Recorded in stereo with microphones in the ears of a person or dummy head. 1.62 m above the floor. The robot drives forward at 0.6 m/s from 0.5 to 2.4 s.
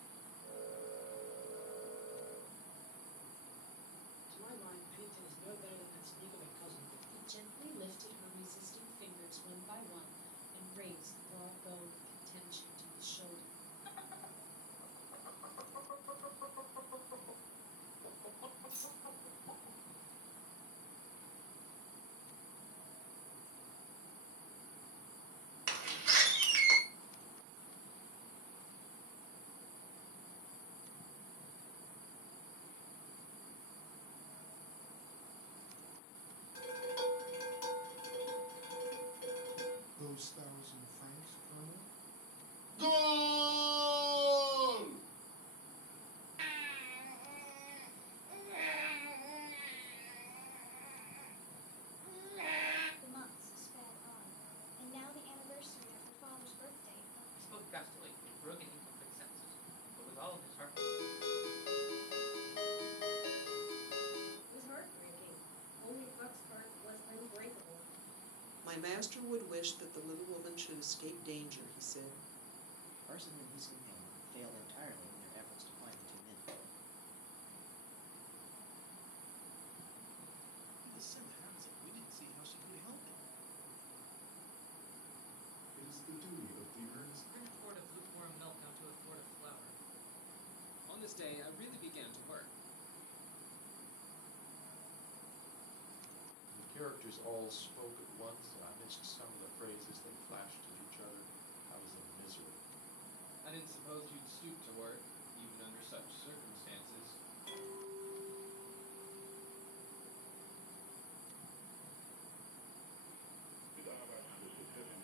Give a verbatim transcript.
To my mind, Pennington is no better than that sneak-away cousin. He gently lifted her resisting fingers one by one and raised the broad bow of contention to his shoulder. Those thousand francs, Colonel? Goal! The months sped on, and now the anniversary of her father's birthday. He spoke gustily, in broken incomplete sentences, but with all of his heart. It was heartbreaking. Only Buck's heart was unbreakable. My master would wish that the little woman should escape danger, he said. Parson and his companion failed entirely in their efforts to find the two men. The sin has it. We didn't see how she could help it. It is the duty of the earnest. Bring a quart of lukewarm milk down to a quart of flour. On this day, I really began to work. The characters all spoke at once, and I missed some of the phrases they flashed at each other. I was in misery. I didn't suppose you'd stoop to work, even under such circumstances.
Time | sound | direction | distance
4.3 | a man speaking | 30° left (ahead or behind) | 1.5 m
7.1 | a woman speaking | 25° right (ahead or behind) | 1.0 m
13.8 | laughter | 65° left (ahead or behind) | 0.9 m
18.7 | a rattle | 15° right (ahead or behind) | 2 m
25.7 | a door slam | 60° right (ahead or behind) | 0.9 m
36.5 | dishes clattering | 35° left (ahead or behind) | 1.5 m
40.0 | a man speaking | 60° right (ahead or behind) | 1.0 m
42.8 | a shout | 35° right (ahead or behind) | 1.3 m
46.4 | a baby crying | 40° right (ahead or behind) | 0.6 m
53.0 | a woman speaking | 20° left (ahead or behind) | 1.1 m
57.3 | a man speaking | centre (ahead or behind) | 1.1 m
60.8 | a ringtone | 60° left (ahead or behind) | 0.9 m
64.5 | a woman speaking | 25° left (ahead or behind) | 1.4 m
68.6 | a woman speaking | 75° right (ahead or behind) | 0.6 m
73.1 | a man speaking | 30° right (ahead or behind) | 0.7 m
76.5 | a pop | 20° right (ahead or behind) | 0.9 m
80.8 | a man speaking | 50° right (ahead or behind) | 0.7 m
85.8 | a man speaking | 25° right (ahead or behind) | 1.2 m
87.3 | a man speaking | 80° right | 0.8 m
90.9 | a man speaking | 70° left (ahead or behind) | 0.5 m
96.5 | a man speaking | 55° left (ahead or behind) | 0.9 m
103.4 | a man speaking | 15° right (ahead or behind) | 0.6 m
107.5 | a clink | 20° right (ahead or behind) | 2 m
113.8 | a man speaking | 70° right (ahead or behind) | 0.6 m